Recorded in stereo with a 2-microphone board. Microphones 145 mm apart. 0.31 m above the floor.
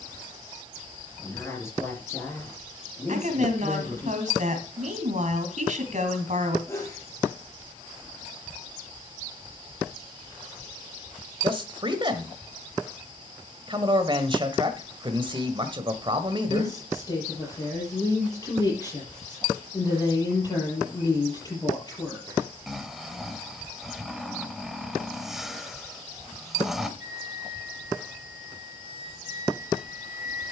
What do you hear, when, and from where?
1.2 s a woman speaking: 20° left (ahead or behind), 4.5 m
3.1 s a woman speaking: 60° right (ahead or behind), 2 m
6.7 s a sneeze: 20° left (ahead or behind), 4.5 m
11.4 s a man speaking: 35° right (ahead or behind), 1.2 m
16.5 s a woman speaking: 30° left (ahead or behind), 7.5 m
22.7 s snoring: centre (ahead or behind), 0.7 m
27.0 s a flute: 65° left (ahead or behind), 5 m